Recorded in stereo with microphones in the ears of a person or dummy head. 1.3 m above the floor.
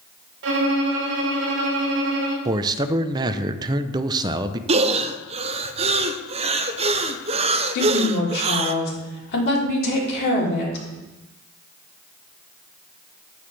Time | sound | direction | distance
0.4 | a violin | 70° right (ahead or behind) | 2.0 m
2.5 | a man speaking | 25° right (ahead or behind) | 0.6 m
4.7 | breathing | 35° right (ahead or behind) | 0.6 m
7.8 | a woman speaking | 55° left (ahead or behind) | 3.5 m